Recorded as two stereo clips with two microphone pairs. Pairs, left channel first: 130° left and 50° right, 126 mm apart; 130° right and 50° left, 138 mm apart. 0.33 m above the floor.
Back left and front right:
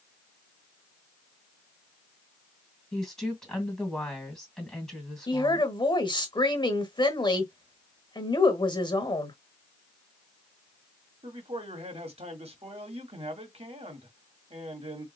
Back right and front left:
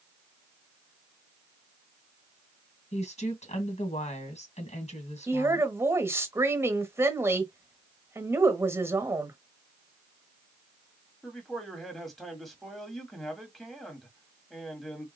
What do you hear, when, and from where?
2.9 s a woman speaking: 145° right, 3 m
5.3 s a woman speaking: 115° left, 1.1 m
11.2 s a man speaking: 45° right, 1.9 m